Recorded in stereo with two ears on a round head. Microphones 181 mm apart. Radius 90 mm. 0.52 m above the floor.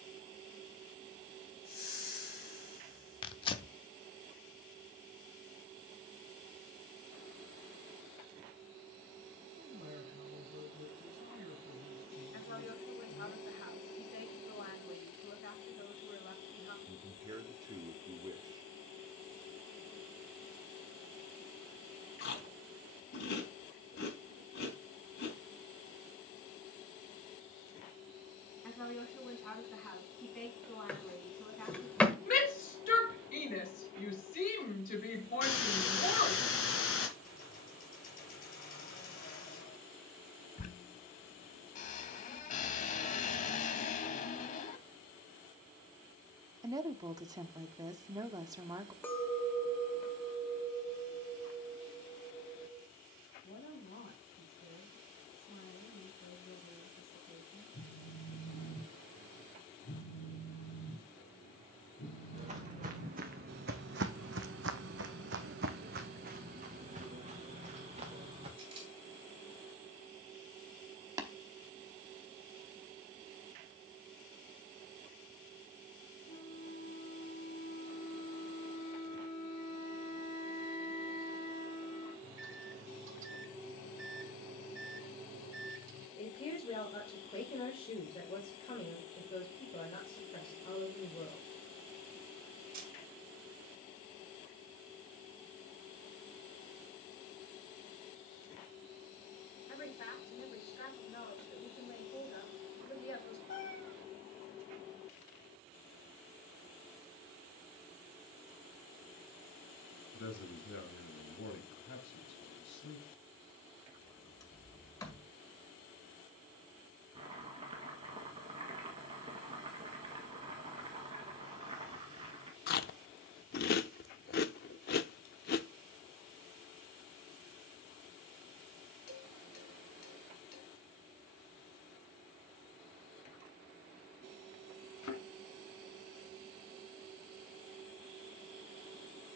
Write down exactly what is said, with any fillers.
And how Joshua went out of the house, he saved the landlady to look after those who were left behind. You compare the two if you wish. And how Joshua went out of the house, he begged the landlady to look after those. Mister Penis, you seem to be pointing north. Another bold attempt like this, no less remarkable. What I want is good, smiling and pleasurable anticipation. It appears we all ought to quake in our shoes at what's coming if those people are not suppressed all over the world. Every fact and every scrap of knowledge that we can lay hold of, Lydia was... But as it was now nearly morning, perhaps he was going to sleep.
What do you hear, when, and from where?
1.6 s a whoosh: 50° left (ahead or behind), 5.5 m
3.2 s tearing paper: 25° left (ahead or behind), 0.7 m
9.5 s a man speaking: 50° right (ahead or behind), 3.5 m
12.3 s a woman speaking: 60° left (ahead or behind), 3 m
16.9 s a man speaking: 20° right (ahead or behind), 0.8 m
22.2 s chewing: 60° left (ahead or behind), 4.5 m
28.6 s a woman speaking: 5° left (ahead or behind), 4.5 m
30.9 s a drawer: 5° left (ahead or behind), 1.1 m
32.3 s a shout: 45° left (ahead or behind), 2.5 m
35.4 s a hiss: 75° left (ahead or behind), 3 m
37.2 s keys jangling: 45° left (ahead or behind), 6 m
40.6 s a squeak: 40° left (ahead or behind), 0.8 m
46.6 s a woman speaking: 20° right (ahead or behind), 0.7 m
49.0 s a clink: 10° left (ahead or behind), 1.3 m
53.4 s a woman speaking: 50° left (ahead or behind), 4 m
57.7 s a phone buzzing: 55° left (ahead or behind), 2 m
62.3 s footsteps: 35° right (ahead or behind), 1.7 m; by 68.5 s 30° right (ahead or behind), 2.5 m
68.6 s a camera shutter: 25° right (ahead or behind), 4.5 m
71.2 s tapping: 15° right (ahead or behind), 1.0 m
76.3 s a flute: 60° left (ahead or behind), 4 m
82.2 s a microwave: 70° right (ahead or behind), 1.3 m
86.2 s a woman speaking: 30° left (ahead or behind), 1.9 m
92.7 s a camera shutter: 45° right (ahead or behind), 1.9 m
99.7 s a woman speaking: 30° left (ahead or behind), 5 m
103.5 s a cat meowing: 45° left (ahead or behind), 5.5 m
110.1 s a man speaking: 70° left (ahead or behind), 3.5 m
114.0 s a sliding door: 20° left (ahead or behind), 1.7 m
117.2 s chopping: 30° right (ahead or behind), 1.6 m
122.7 s chewing: 50° left (ahead or behind), 0.6 m
129.1 s dishes clattering: 55° left (ahead or behind), 3 m
135.0 s a thud: 80° left, 3 m